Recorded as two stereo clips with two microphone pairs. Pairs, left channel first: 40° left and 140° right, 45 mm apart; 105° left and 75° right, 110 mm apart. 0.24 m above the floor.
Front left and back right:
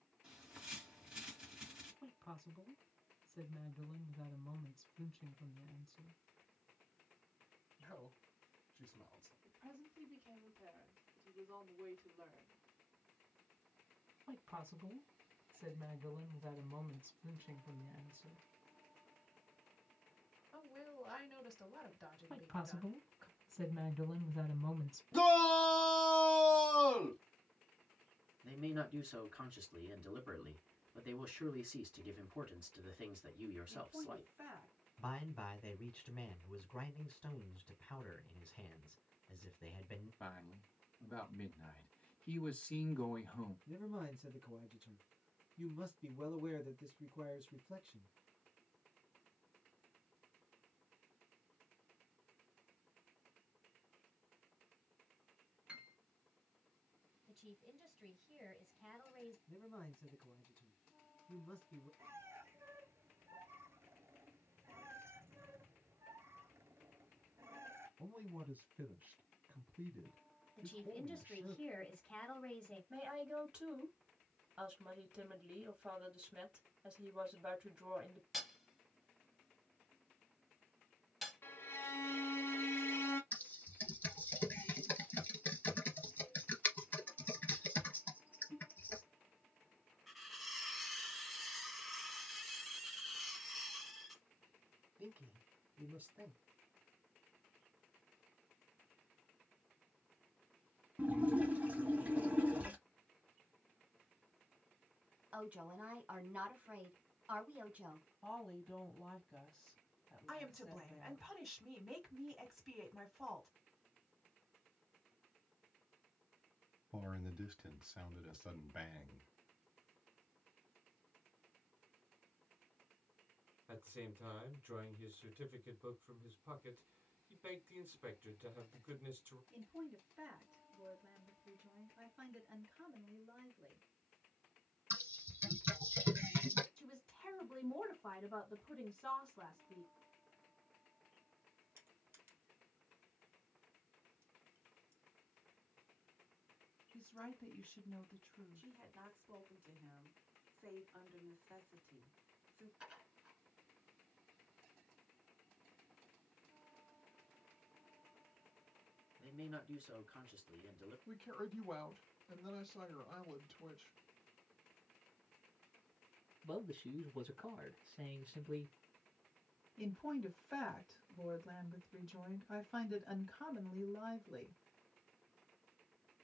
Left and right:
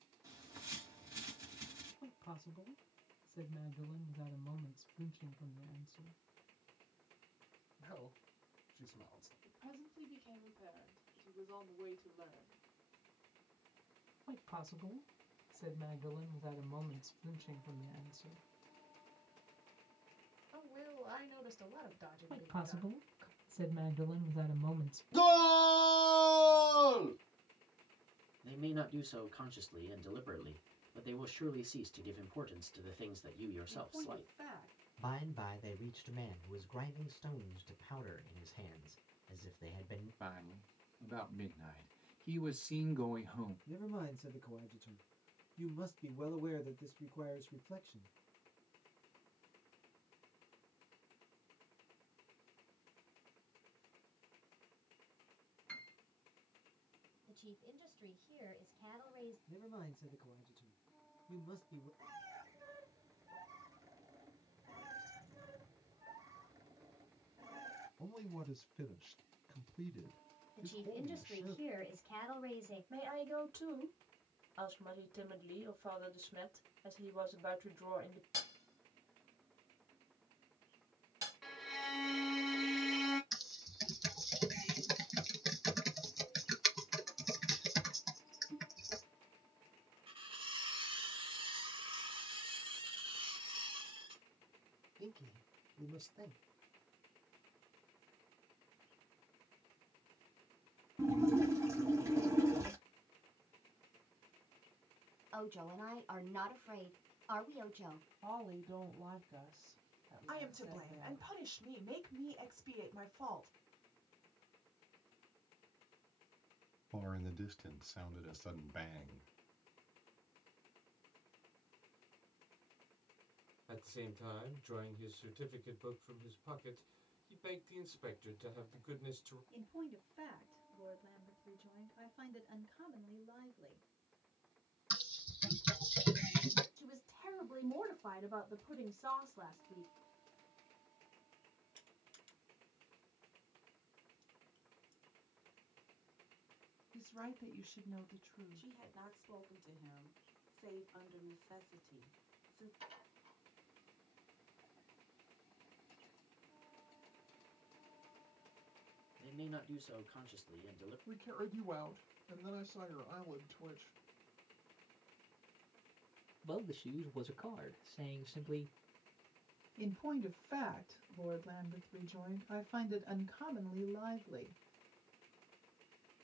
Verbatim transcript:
"Quite possible," said Magdalen, without a moment's flinching from the answer. "No," she smiled. "It presently became apparent that he was on the way to learn." "Quite possible," said Magdalen, without a moment's flinching from the answer. "Oh, well, I noticed a lot of dodging being done." "Quite possible," said Magdalen, without a moment's... Goal! "They may not do so consciously and deliberately, but they will surely cease to give importance to the things that you yourself slight." By and by they reached a man who was grinding stones to powder in his hands, as if they had been... Finally, about midnight, he was seen going home. "Never mind," said the coadjutor. "You must be well aware that this requires reflection." "The chief industry here is cattle raised..." "Never mind," said the coadjutor. "You must be..." "Only what is finished, completed." "The chief industry here is cattle raising..." "May I go too?" asked Marie timidly of Father De Smet, as he was about to draw in the... "Thinking. We must think." "Ojo and I are not afraid. Are we, Ojo?" "Ollie don't like us." "I am to blame, and punish me. Make me expiate my fault." Far in the distance sounded a sudden bang. At the same time, drawing his certificate book from his pocket, he begged the inspector to have the goodness to... "In point of fact," Lord Lambeth rejoined, "I find it uncommonly lively." "She was terribly mortified about the pudding sauce last week." "He's right that you should know the truth." She had not spoken to him, save under necessity, since... They may not do so consciously and deliberately. "We carried you out, and then I saw your eyelid twitch." Above the shoes was a card, saying simply... "In point of fact," Lord Lambeth rejoined, "I find it uncommonly lively."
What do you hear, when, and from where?
0.2 s a bird: 85° right, 1.8 m
2.0 s a woman speaking: 115° left, 1.3 m
7.8 s a man speaking: 95° left, 1.3 m
9.4 s a woman speaking: 95° right, 2 m
14.3 s a woman speaking: 115° right, 1.8 m
20.5 s a woman speaking: 50° right, 1.6 m
22.3 s a woman speaking: 55° right, 1.6 m
25.1 s a shout: 100° left, 1.3 m
28.4 s a man speaking: 90° right, 2 m
33.7 s a woman speaking: 120° right, 2 m
35.0 s a man speaking: 90° left, 1.3 m
40.2 s a man speaking: straight ahead, 1.1 m
43.7 s a man speaking: 160° left, 1.1 m
55.7 s a piano: straight behind, 1.4 m
57.3 s a woman speaking: 55° right, 1.7 m
59.5 s a man speaking: 100° left, 1.4 m
62.0 s a squeak: 125° right, 0.5 m
68.0 s a man speaking: 155° right, 1.2 m
70.6 s a woman speaking: 15° right, 1.5 m
72.9 s a woman speaking: 105° right, 1.5 m
78.3 s hammering: 60° right, 0.9 m
81.4 s a violin: 15° left, 0.6 m
83.3 s typing on a keyboard: 10° left, 0.8 m
90.1 s cutlery clinking: 55° right, 0.9 m
95.0 s a man speaking: 110° right, 1.3 m
101.0 s a splash: 115° right, 0.9 m
105.3 s a woman speaking: 125° right, 1.4 m
108.2 s a woman speaking: 45° right, 1.8 m
110.3 s a woman speaking: 55° right, 1.6 m
116.9 s a man speaking: 155° right, 0.9 m
123.7 s a man speaking: 115° right, 2 m
129.5 s a woman speaking: 80° right, 2.5 m
134.9 s typing on a keyboard: 145° right, 1.2 m
136.8 s a woman speaking: 25° right, 1.4 m
141.8 s crushing: 115° right, 1.7 m
146.9 s a woman speaking: 10° right, 1.2 m
148.6 s a woman speaking: 105° right, 2 m
152.8 s dishes clattering: 75° right, 1.9 m
159.2 s a man speaking: 80° right, 2 m
161.1 s a woman speaking: 55° right, 1.2 m
166.4 s a man speaking: 160° right, 1.5 m
169.8 s a woman speaking: 70° right, 1.4 m